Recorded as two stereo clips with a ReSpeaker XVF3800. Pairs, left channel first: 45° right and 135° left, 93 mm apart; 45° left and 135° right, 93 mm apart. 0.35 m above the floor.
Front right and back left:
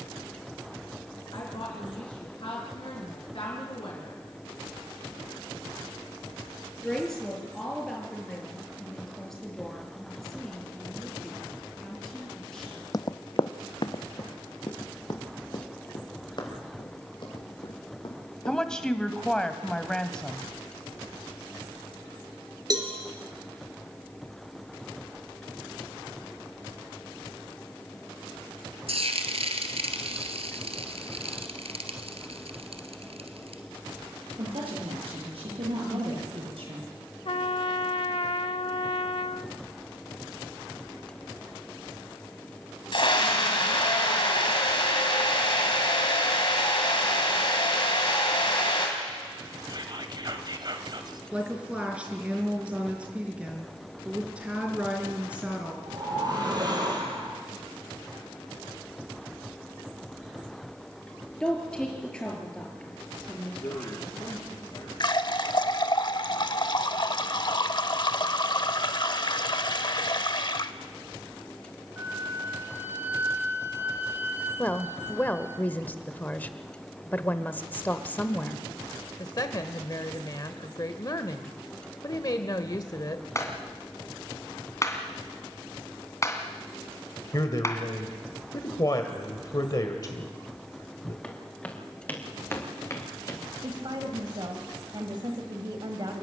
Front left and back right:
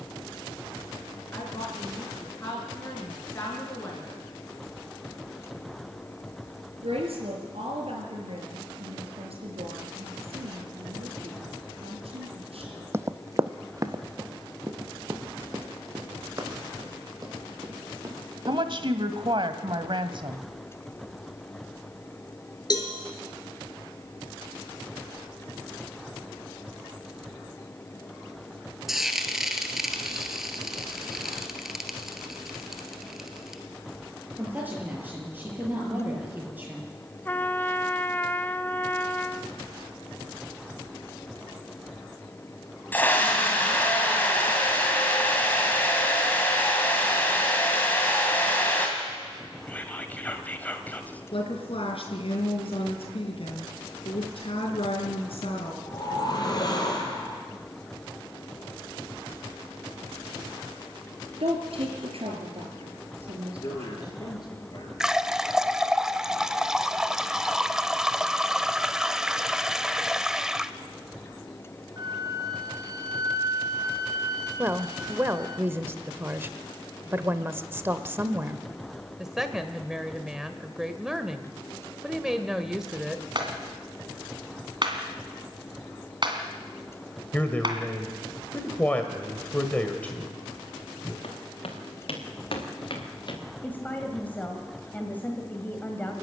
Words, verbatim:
I brought you how to down to the weather. Grace looked all about the room and then closed the door and could see and looked at. How much do you require for my ransom? From such an action, she could not look at the picture. Like a flash, the animal was on its feet again, but with Tad riding in the saddle. Don't take the trouble, Doctor. Well, well, reasoned Defarge, but one must stop somewhere. The second had married a man of great learning, but he made no use of it. Here they remained pretty quietly for a day or two. In spite of himself and the sympathy he undoubtedly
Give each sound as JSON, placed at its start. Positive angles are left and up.
{"t": 1.3, "sound": "a woman speaking", "azimuth_deg": -15, "distance_m": 4.0}
{"t": 6.8, "sound": "a woman speaking", "azimuth_deg": -130, "distance_m": 6.0}
{"t": 12.9, "sound": "running footsteps", "azimuth_deg": -80, "distance_m": 0.5}
{"t": 18.5, "sound": "a woman speaking", "azimuth_deg": -125, "distance_m": 1.7}
{"t": 22.7, "sound": "a cowbell", "azimuth_deg": 90, "distance_m": 3.0}
{"t": 28.9, "sound": "frying", "azimuth_deg": 140, "distance_m": 2.0}
{"t": 34.4, "sound": "a woman speaking", "azimuth_deg": 155, "distance_m": 8.0}
{"t": 37.2, "sound": "a trumpet", "azimuth_deg": -25, "distance_m": 0.6}
{"t": 42.9, "sound": "a scream", "azimuth_deg": -25, "distance_m": 2.5}
{"t": 49.7, "sound": "whispering", "azimuth_deg": 110, "distance_m": 2.5}
{"t": 51.3, "sound": "a woman speaking", "azimuth_deg": 55, "distance_m": 4.5}
{"t": 55.9, "sound": "a whoosh", "azimuth_deg": 90, "distance_m": 5.0}
{"t": 61.4, "sound": "a woman speaking", "azimuth_deg": -125, "distance_m": 6.0}
{"t": 63.6, "sound": "a man speaking", "azimuth_deg": 0, "distance_m": 6.5}
{"t": 65.0, "sound": "a running tap", "azimuth_deg": -55, "distance_m": 0.7}
{"t": 72.0, "sound": "a flute", "azimuth_deg": -165, "distance_m": 1.4}
{"t": 74.6, "sound": "a woman speaking", "azimuth_deg": -100, "distance_m": 1.2}
{"t": 79.2, "sound": "a woman speaking", "azimuth_deg": -55, "distance_m": 1.1}
{"t": 83.3, "sound": "a clap", "azimuth_deg": -100, "distance_m": 2.5}
{"t": 87.3, "sound": "a man speaking", "azimuth_deg": -20, "distance_m": 1.7}
{"t": 91.2, "sound": "footsteps", "azimuth_deg": 35, "distance_m": 5.0}
{"t": 93.6, "sound": "a woman speaking", "azimuth_deg": 115, "distance_m": 2.0}